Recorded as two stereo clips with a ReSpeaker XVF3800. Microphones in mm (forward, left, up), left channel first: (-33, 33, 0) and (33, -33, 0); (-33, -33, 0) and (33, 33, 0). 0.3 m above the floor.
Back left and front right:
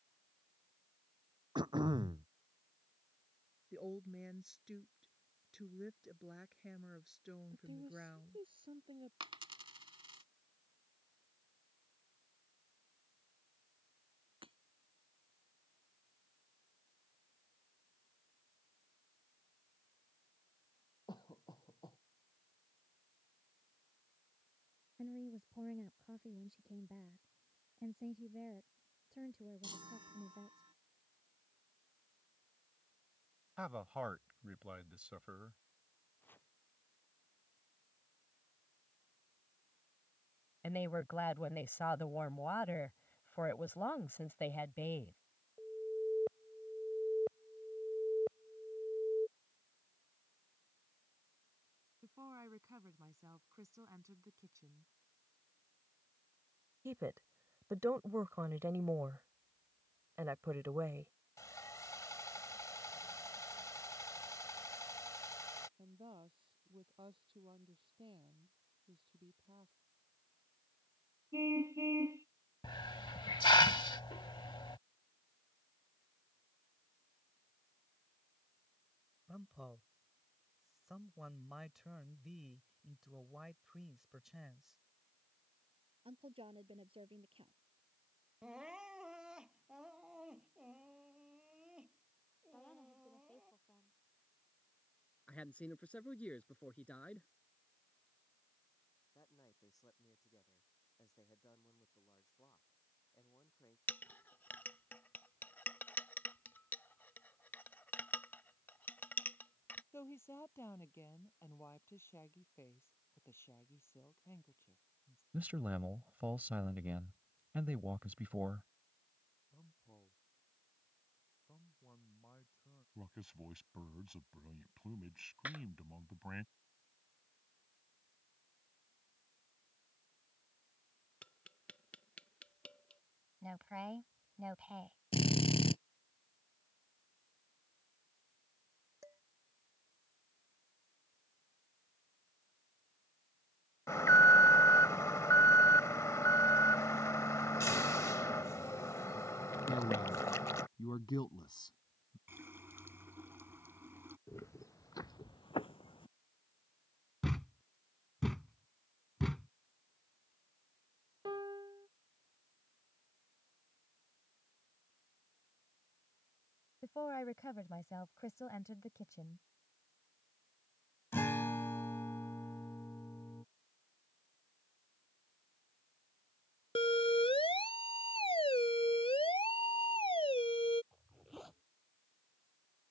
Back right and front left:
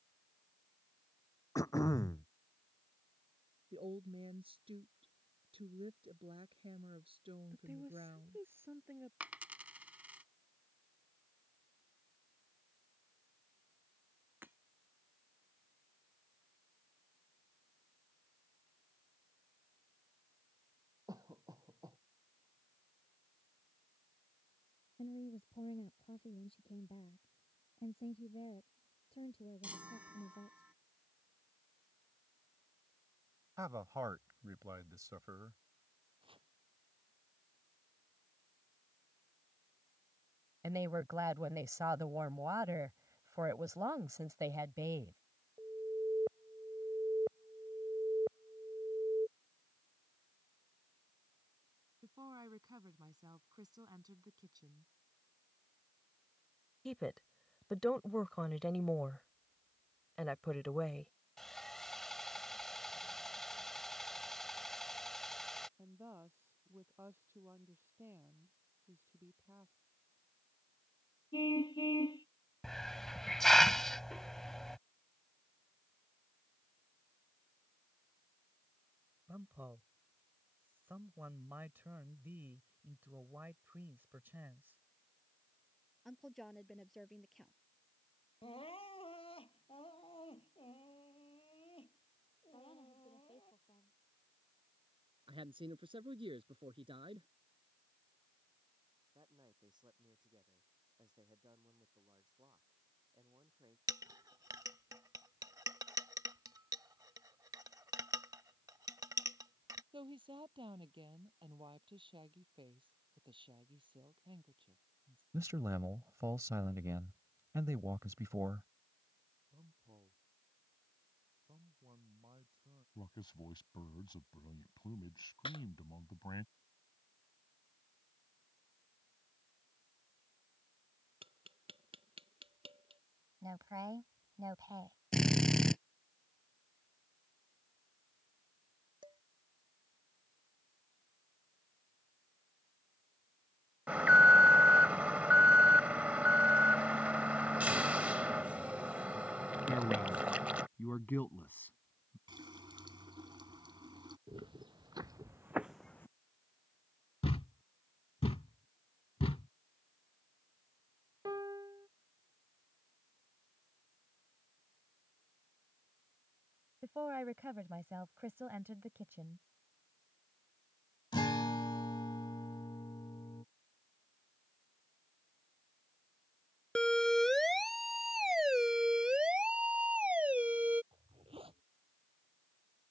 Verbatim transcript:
The old man stooped to lift a black hammer of stone but from the ground. There was something up. Henry was pouring out coffee when she came back, and Saint Hubert turned to her with a cup in his out. "Have a heart," replied the sufferer. And they were glad when they saw the warm water, for it was long since they had bathed. Before I recovered myself, Crystal entered the kitchen. "Keep it, but don't work on it any more." And I put it away. And thus, with us to understand is to be passive. Rumpole, someone might turn thee into a white prince, perchance. Uncle John had been observing the Count. Diana had been a faithful friend. I hadn't seen him for several years before he died. That night they slept near together, as they had done when with the large flock, and one craved... So he sat down again and wiped his shaggy face with a shaggy silk handkerchief. Mister Lamel falls silent again, and they walk as before. Rumpole, someone might turn... Raucous-voiced birds of brilliant plumage screamed among the branches. No prey, no pay. Farewell. You are guiltless. Before I recovered myself, Crystal entered the kitchen.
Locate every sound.
1.6 s throat clearing: 80° right
3.7 s a woman speaking: 40° left
7.5 s a woman speaking: 20° right
9.2 s a dropped coin: 30° right
14.4 s breaking glass: 25° right
21.1 s a cough: 95° left
25.0 s a woman speaking: 130° right
29.6 s a chime: 30° right
33.6 s a man speaking: 25° left
36.2 s chopping: 65° left
40.6 s a woman speaking: 80° left
45.6 s an alarm: 45° left
52.0 s a woman speaking: 5° left
56.9 s a woman speaking: 55° right
61.4 s sawing: 140° left
65.8 s a woman speaking: 20° right
71.3 s a car horn: 100° right
72.6 s a hiss: 140° left
79.3 s a man speaking: 35° left
86.0 s a woman speaking: 45° right
88.4 s crying: 125° right
92.5 s a woman speaking: 145° right
95.3 s a man speaking: 60° left
99.2 s a man speaking: 85° left
103.9 s a clink: 75° left
109.9 s a woman speaking: 75° left
115.3 s a man speaking: 15° left
119.5 s a man speaking: 70° left
123.0 s a man speaking: 130° right
125.5 s a clap: 120° right
131.2 s tapping: 60° left
133.4 s a woman speaking: 30° left
135.1 s a drill: 140° left
139.0 s dishes clattering: 15° left
143.9 s an alarm: 110° left
149.7 s a man speaking: 160° left
152.3 s a running tap: 20° left
154.3 s footsteps: 75° left; by 156.1 s 160° left
157.2 s a thud: 135° right
161.2 s a piano: 5° right
166.8 s a woman speaking: 100° left
171.1 s a guitar: 160° right
176.8 s a siren: 145° left; by 180.8 s 120° left
180.9 s a zipper: 45° left